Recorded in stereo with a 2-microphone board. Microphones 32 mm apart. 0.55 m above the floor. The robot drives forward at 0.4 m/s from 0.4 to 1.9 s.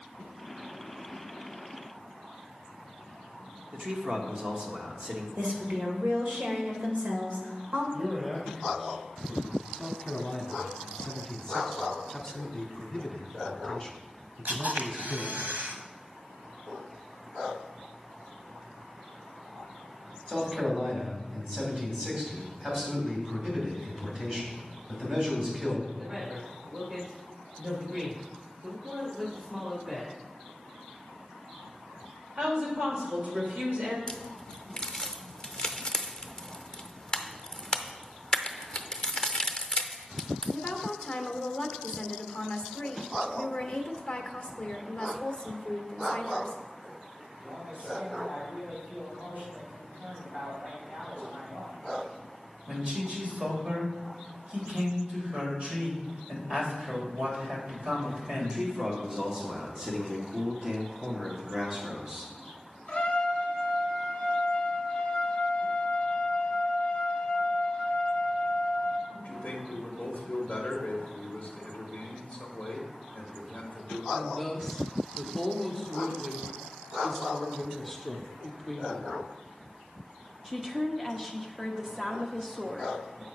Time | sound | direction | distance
3.7 | a man speaking | 40° right (ahead or behind) | 1.3 m
5.4 | a woman speaking | 60° right (ahead or behind) | 1.9 m
7.9 | a man speaking | 25° right (ahead or behind) | 2.5 m
9.8 | a man speaking | 25° left (ahead or behind) | 1.1 m
14.4 | a camera shutter | 65° right (ahead or behind) | 0.8 m
20.3 | a man speaking | 30° right (ahead or behind) | 2.5 m
26.0 | a man speaking | 30° right (ahead or behind) | 1.7 m
32.4 | a woman speaking | 40° right (ahead or behind) | 2.0 m
34.1 | a crack | 25° left (ahead or behind) | 0.7 m
40.5 | a woman speaking | 30° left (ahead or behind) | 1.2 m
47.4 | a man speaking | 55° right (ahead or behind) | 4 m
52.7 | a man speaking | 50° right (ahead or behind) | 2.5 m
58.4 | a man speaking | 25° right (ahead or behind) | 1.3 m
62.9 | a trumpet | 40° left (ahead or behind) | 1.4 m
69.1 | a man speaking | 35° left (ahead or behind) | 1.1 m
74.1 | a woman speaking | 10° left (ahead or behind) | 0.9 m
80.5 | a woman speaking | 10° right (ahead or behind) | 0.7 m